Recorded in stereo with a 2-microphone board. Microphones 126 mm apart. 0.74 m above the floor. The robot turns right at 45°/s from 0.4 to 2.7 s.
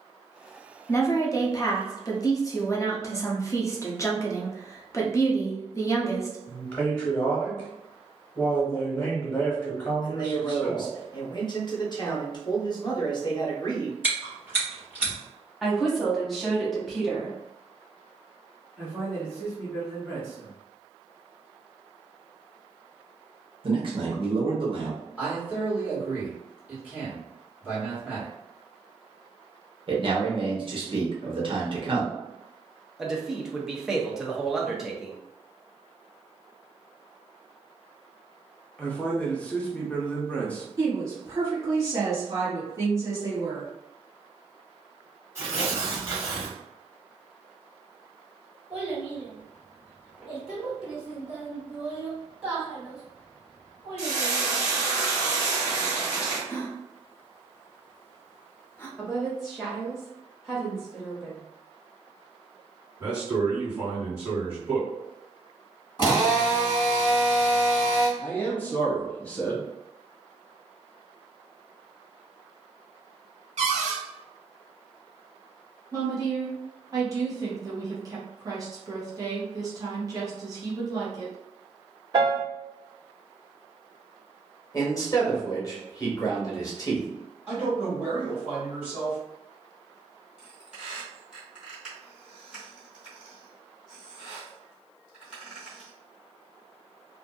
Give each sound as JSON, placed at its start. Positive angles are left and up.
{"t": 0.9, "sound": "a woman speaking", "azimuth_deg": 45, "distance_m": 0.5}
{"t": 6.5, "sound": "a man speaking", "side_deg": 15, "distance_m": 0.8}
{"t": 10.0, "sound": "a man speaking", "side_deg": 35, "distance_m": 0.8}
{"t": 14.0, "sound": "chewing", "side_deg": -15, "distance_m": 1.6}
{"t": 15.6, "sound": "a woman speaking", "side_deg": 0, "distance_m": 0.9}
{"t": 18.8, "sound": "a man speaking", "side_deg": -20, "distance_m": 1.3}
{"t": 23.6, "sound": "a man speaking", "side_deg": -45, "distance_m": 1.0}
{"t": 25.2, "sound": "a man speaking", "side_deg": -15, "distance_m": 1.5}
{"t": 29.9, "sound": "a man speaking", "side_deg": -45, "distance_m": 0.9}
{"t": 33.0, "sound": "a man speaking", "side_deg": -5, "distance_m": 0.6}
{"t": 38.8, "sound": "a man speaking", "side_deg": 10, "distance_m": 0.6}
{"t": 40.8, "sound": "a woman speaking", "side_deg": -30, "distance_m": 1.7}
{"t": 45.4, "sound": "tearing paper", "side_deg": -25, "distance_m": 1.7}
{"t": 48.7, "sound": "a child speaking", "side_deg": -5, "distance_m": 1.7}
{"t": 54.0, "sound": "frying", "side_deg": 55, "distance_m": 1.3}
{"t": 56.5, "sound": "a gasp", "side_deg": 20, "distance_m": 0.6}
{"t": 59.0, "sound": "a woman speaking", "side_deg": 0, "distance_m": 0.7}
{"t": 63.0, "sound": "a man speaking", "side_deg": -20, "distance_m": 1.9}
{"t": 66.0, "sound": "a drill", "side_deg": 35, "distance_m": 1.7}
{"t": 68.2, "sound": "a man speaking", "side_deg": 15, "distance_m": 0.7}
{"t": 73.6, "sound": "a cupboard door", "side_deg": -75, "distance_m": 0.9}
{"t": 75.9, "sound": "a woman speaking", "side_deg": -30, "distance_m": 1.0}
{"t": 82.1, "sound": "a piano", "side_deg": -35, "distance_m": 1.1}
{"t": 84.7, "sound": "a man speaking", "side_deg": 30, "distance_m": 0.9}
{"t": 87.5, "sound": "a woman speaking", "side_deg": -15, "distance_m": 1.9}
{"t": 90.4, "sound": "a squeak", "side_deg": -10, "distance_m": 1.5}